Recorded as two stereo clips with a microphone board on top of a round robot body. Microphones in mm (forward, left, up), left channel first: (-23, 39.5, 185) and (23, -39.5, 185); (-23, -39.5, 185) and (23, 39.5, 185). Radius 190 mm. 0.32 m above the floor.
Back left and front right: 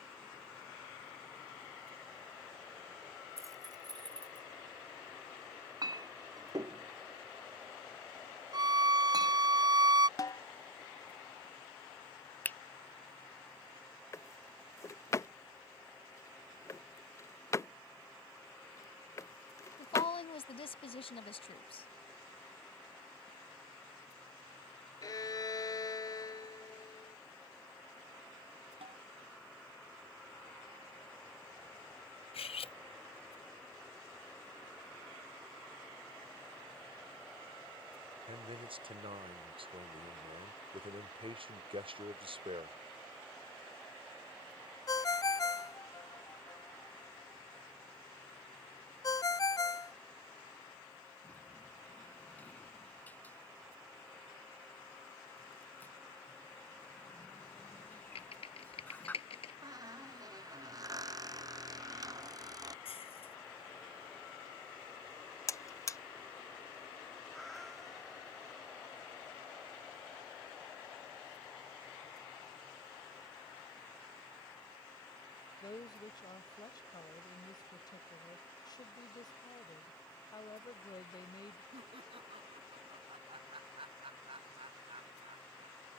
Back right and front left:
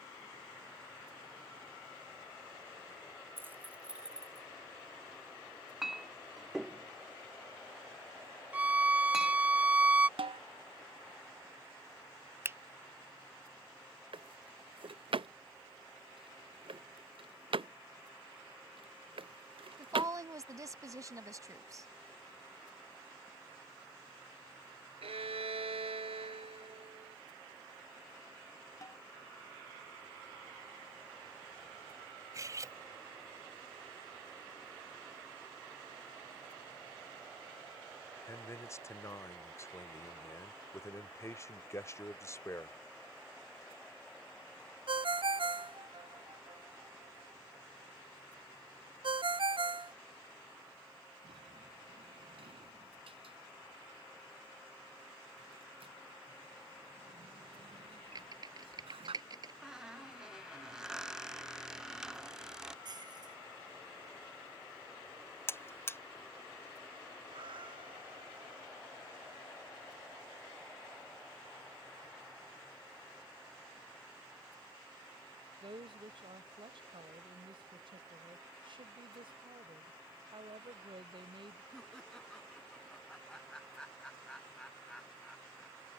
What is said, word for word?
The disposition of his troops. Ten minutes to nine, exclaimed the young man, with an impatient gesture of despair. Those which are flesh-colored in this particular should be discarded, however good they may be.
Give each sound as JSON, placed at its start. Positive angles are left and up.
{"t": 3.4, "sound": "keys jangling", "azimuth_deg": -5}
{"t": 5.8, "sound": "a clink", "azimuth_deg": -25}
{"t": 8.5, "sound": "a violin", "azimuth_deg": -15}
{"t": 10.2, "sound": "a snare drum", "azimuth_deg": 70}
{"t": 12.4, "sound": "a finger snap", "azimuth_deg": 75}
{"t": 14.1, "sound": "a drawer", "azimuth_deg": 65}
{"t": 19.8, "sound": "a woman speaking", "azimuth_deg": 115}
{"t": 25.0, "sound": "a violin", "azimuth_deg": 70}
{"t": 28.8, "sound": "a snare drum", "azimuth_deg": -65}
{"t": 32.3, "sound": "cutlery clinking", "azimuth_deg": 115}
{"t": 38.3, "sound": "a man speaking", "azimuth_deg": -65}
{"t": 44.9, "sound": "a ringtone", "azimuth_deg": 70}
{"t": 51.2, "sound": "a sliding door", "azimuth_deg": 45}
{"t": 58.1, "sound": "typing on a keyboard", "azimuth_deg": 105}
{"t": 59.6, "sound": "a squeak", "azimuth_deg": -20}
{"t": 62.9, "sound": "breaking glass", "azimuth_deg": 100}
{"t": 65.5, "sound": "a buzzer", "azimuth_deg": 175}
{"t": 67.3, "sound": "a cat meowing", "azimuth_deg": 30}
{"t": 75.6, "sound": "a woman speaking", "azimuth_deg": 80}
{"t": 81.7, "sound": "laughter", "azimuth_deg": -35}